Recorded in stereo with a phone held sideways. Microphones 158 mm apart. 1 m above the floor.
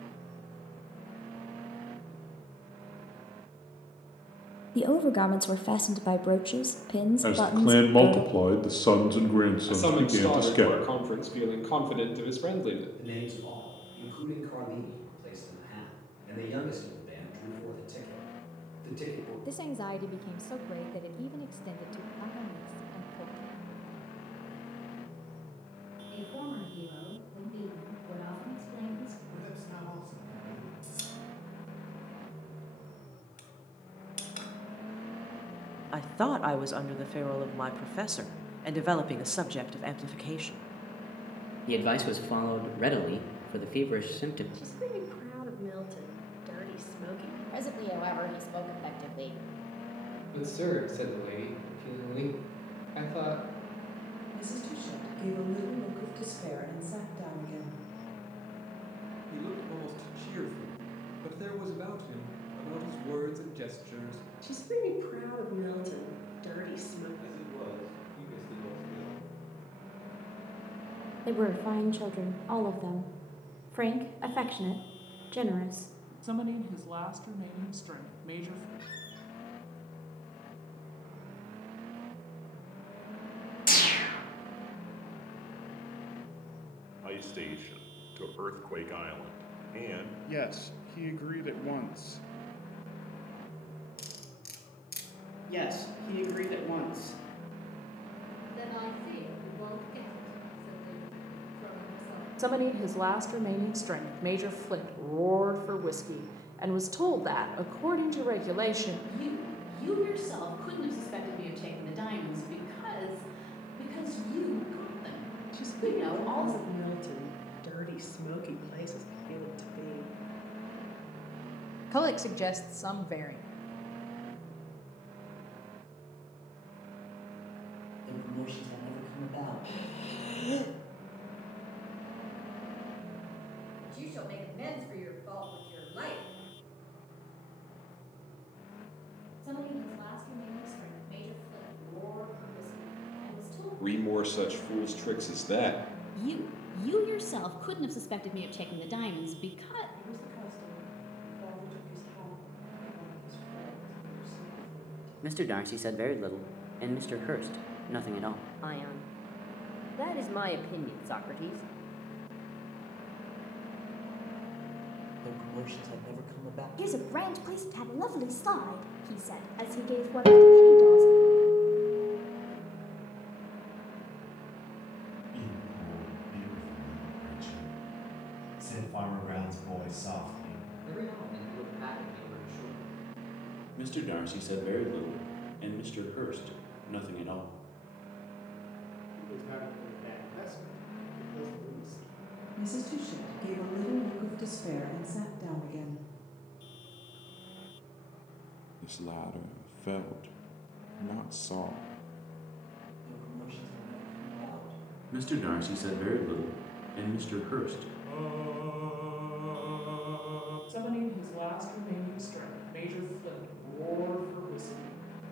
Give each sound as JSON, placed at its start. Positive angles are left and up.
{"t": 4.8, "sound": "a woman speaking", "side_deg": 35, "distance_m": 0.6}
{"t": 7.2, "sound": "a man speaking", "side_deg": 25, "distance_m": 0.9}
{"t": 9.7, "sound": "a man speaking", "side_deg": 40, "distance_m": 1.3}
{"t": 13.0, "sound": "a man speaking", "side_deg": 65, "distance_m": 4.0}
{"t": 19.4, "sound": "a woman speaking", "side_deg": 30, "distance_m": 0.6}
{"t": 26.1, "sound": "a woman speaking", "side_deg": 40, "distance_m": 3.0}
{"t": 29.3, "sound": "a man speaking", "side_deg": 35, "distance_m": 4.0}
{"t": 30.8, "sound": "a pop", "side_deg": 55, "distance_m": 1.5}
{"t": 35.9, "sound": "a woman speaking", "side_deg": -5, "distance_m": 0.6}
{"t": 41.7, "sound": "a man speaking", "side_deg": 60, "distance_m": 1.0}
{"t": 44.5, "sound": "a woman speaking", "side_deg": -10, "distance_m": 1.3}
{"t": 47.5, "sound": "a woman speaking", "side_deg": 35, "distance_m": 1.1}
{"t": 50.3, "sound": "a man speaking", "side_deg": 45, "distance_m": 2.5}
{"t": 54.3, "sound": "a woman speaking", "side_deg": 10, "distance_m": 4.5}
{"t": 59.3, "sound": "a man speaking", "side_deg": -20, "distance_m": 1.8}
{"t": 64.4, "sound": "a woman speaking", "side_deg": 75, "distance_m": 2.5}
{"t": 67.2, "sound": "a man speaking", "side_deg": -5, "distance_m": 3.5}
{"t": 71.3, "sound": "a woman speaking", "side_deg": -10, "distance_m": 0.9}
{"t": 76.2, "sound": "a woman speaking", "side_deg": -30, "distance_m": 1.2}
{"t": 78.8, "sound": "a squeak", "side_deg": 30, "distance_m": 0.8}
{"t": 83.7, "sound": "a whoosh", "side_deg": 65, "distance_m": 1.5}
{"t": 87.0, "sound": "a man speaking", "side_deg": -15, "distance_m": 0.9}
{"t": 90.3, "sound": "a man speaking", "side_deg": 75, "distance_m": 0.5}
{"t": 94.0, "sound": "cutlery clinking", "side_deg": 80, "distance_m": 1.0}
{"t": 95.5, "sound": "a man speaking", "side_deg": 70, "distance_m": 1.8}
{"t": 98.5, "sound": "a woman speaking", "side_deg": 70, "distance_m": 3.0}
{"t": 102.4, "sound": "a woman speaking", "side_deg": -20, "distance_m": 0.9}
{"t": 109.1, "sound": "a woman speaking", "side_deg": 5, "distance_m": 2.0}
{"t": 115.5, "sound": "a woman speaking", "side_deg": 65, "distance_m": 1.4}
{"t": 121.9, "sound": "a woman speaking", "side_deg": 20, "distance_m": 0.6}
{"t": 128.1, "sound": "a man speaking", "side_deg": 55, "distance_m": 4.0}
{"t": 129.6, "sound": "breathing", "side_deg": 45, "distance_m": 0.7}
{"t": 133.8, "sound": "a woman speaking", "side_deg": -5, "distance_m": 5.0}
{"t": 139.4, "sound": "a woman speaking", "side_deg": 40, "distance_m": 5.0}
{"t": 143.8, "sound": "a man speaking", "side_deg": 50, "distance_m": 1.0}
{"t": 146.2, "sound": "a woman speaking", "side_deg": 40, "distance_m": 0.8}
{"t": 150.0, "sound": "a woman speaking", "side_deg": 35, "distance_m": 5.5}
{"t": 155.2, "sound": "a man speaking", "side_deg": -15, "distance_m": 0.6}
{"t": 158.6, "sound": "a man speaking", "side_deg": 15, "distance_m": 0.7}
{"t": 165.2, "sound": "a man speaking", "side_deg": -20, "distance_m": 0.9}
{"t": 166.8, "sound": "a woman speaking", "side_deg": 20, "distance_m": 1.0}
{"t": 170.2, "sound": "a guitar", "side_deg": -35, "distance_m": 0.7}
{"t": 175.3, "sound": "a man speaking", "side_deg": 35, "distance_m": 5.5}
{"t": 180.8, "sound": "a man speaking", "side_deg": -10, "distance_m": 2.5}
{"t": 183.8, "sound": "a man speaking", "side_deg": 50, "distance_m": 1.9}
{"t": 189.2, "sound": "a man speaking", "side_deg": 30, "distance_m": 3.0}
{"t": 192.6, "sound": "a woman speaking", "side_deg": 25, "distance_m": 1.5}
{"t": 198.8, "sound": "a man speaking", "side_deg": 50, "distance_m": 0.5}
{"t": 203.1, "sound": "a man speaking", "side_deg": 40, "distance_m": 6.0}
{"t": 205.1, "sound": "a man speaking", "side_deg": -15, "distance_m": 2.0}
{"t": 208.1, "sound": "singing", "side_deg": 0, "distance_m": 1.5}
{"t": 210.7, "sound": "a woman speaking", "side_deg": 60, "distance_m": 3.5}